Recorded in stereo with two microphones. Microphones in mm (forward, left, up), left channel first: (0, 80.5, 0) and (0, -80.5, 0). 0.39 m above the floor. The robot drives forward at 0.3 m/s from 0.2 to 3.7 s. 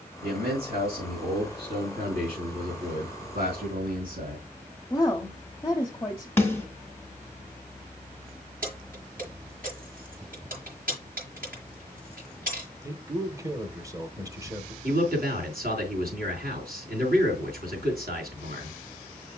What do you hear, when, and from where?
0.2 s a man speaking: 70° right (ahead or behind), 3.5 m; by 4.4 s 60° right (ahead or behind), 4 m
4.9 s a woman speaking: 20° left (ahead or behind), 1.8 m
6.4 s a snare drum: 15° left (ahead or behind), 1.4 m
8.6 s keys jangling: 60° right (ahead or behind), 5 m
12.8 s a man speaking: 20° right (ahead or behind), 1.0 m
14.8 s a man speaking: 70° right (ahead or behind), 4 m